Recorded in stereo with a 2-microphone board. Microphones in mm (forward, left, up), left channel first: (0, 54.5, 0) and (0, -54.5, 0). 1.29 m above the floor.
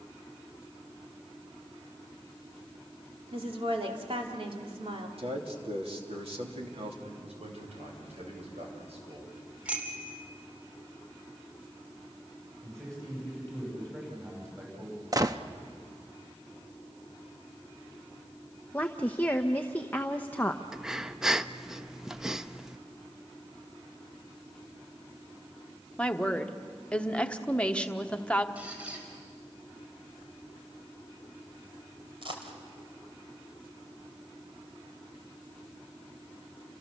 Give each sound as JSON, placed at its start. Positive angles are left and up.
{"t": 3.3, "sound": "a woman speaking", "side_deg": -65, "distance_m": 3.0}
{"t": 5.2, "sound": "a man speaking", "side_deg": -65, "distance_m": 3.0}
{"t": 7.0, "sound": "a man speaking", "side_deg": -80, "distance_m": 7.0}
{"t": 9.7, "sound": "a bicycle bell", "side_deg": -10, "distance_m": 3.0}
{"t": 12.6, "sound": "a man speaking", "side_deg": -30, "distance_m": 6.5}
{"t": 15.1, "sound": "a gunshot", "side_deg": -35, "distance_m": 0.8}
{"t": 18.7, "sound": "a woman speaking", "side_deg": 15, "distance_m": 0.9}
{"t": 20.7, "sound": "breathing", "side_deg": -5, "distance_m": 0.6}
{"t": 26.0, "sound": "a woman speaking", "side_deg": 10, "distance_m": 1.2}
{"t": 28.6, "sound": "a squeak", "side_deg": -10, "distance_m": 5.0}
{"t": 32.2, "sound": "a dropped coin", "side_deg": -55, "distance_m": 3.0}